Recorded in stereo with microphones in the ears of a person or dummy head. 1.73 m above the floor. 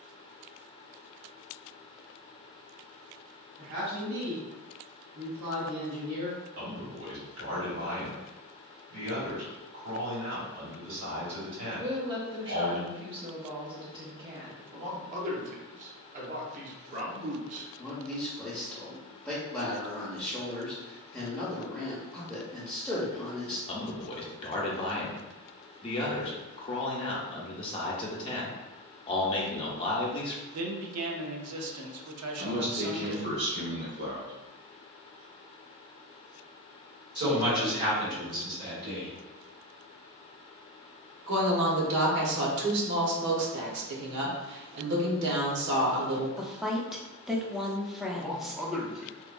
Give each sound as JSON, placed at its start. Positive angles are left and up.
{"t": 3.6, "sound": "a man speaking", "side_deg": -45, "distance_m": 0.9}
{"t": 6.5, "sound": "a man speaking", "side_deg": -75, "distance_m": 1.9}
{"t": 11.8, "sound": "a woman speaking", "side_deg": -25, "distance_m": 0.6}
{"t": 14.7, "sound": "a man speaking", "side_deg": -40, "distance_m": 0.7}
{"t": 17.8, "sound": "a man speaking", "side_deg": 10, "distance_m": 0.8}
{"t": 23.7, "sound": "a man speaking", "side_deg": 30, "distance_m": 0.7}
{"t": 30.5, "sound": "a man speaking", "side_deg": -90, "distance_m": 0.6}
{"t": 32.4, "sound": "a man speaking", "side_deg": -65, "distance_m": 1.4}
{"t": 37.1, "sound": "a man speaking", "side_deg": -60, "distance_m": 1.7}
{"t": 41.3, "sound": "a woman speaking", "side_deg": -60, "distance_m": 1.1}
{"t": 46.4, "sound": "a woman speaking", "side_deg": 0, "distance_m": 0.5}
{"t": 48.1, "sound": "a man speaking", "side_deg": 0, "distance_m": 0.6}